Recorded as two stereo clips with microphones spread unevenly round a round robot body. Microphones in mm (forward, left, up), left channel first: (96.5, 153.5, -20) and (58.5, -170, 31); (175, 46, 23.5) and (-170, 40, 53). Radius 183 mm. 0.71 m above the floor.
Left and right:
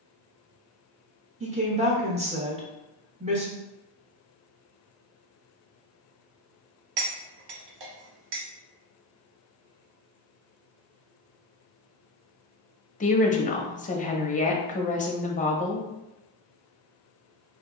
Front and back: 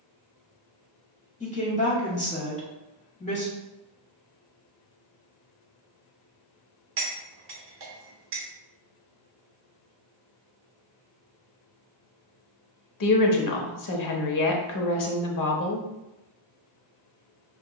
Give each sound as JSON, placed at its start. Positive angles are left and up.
{"t": 1.4, "sound": "a woman speaking", "azimuth_deg": -30, "distance_m": 1.1}
{"t": 7.0, "sound": "cutlery clinking", "azimuth_deg": -120, "distance_m": 0.7}
{"t": 13.0, "sound": "a woman speaking", "azimuth_deg": 20, "distance_m": 0.9}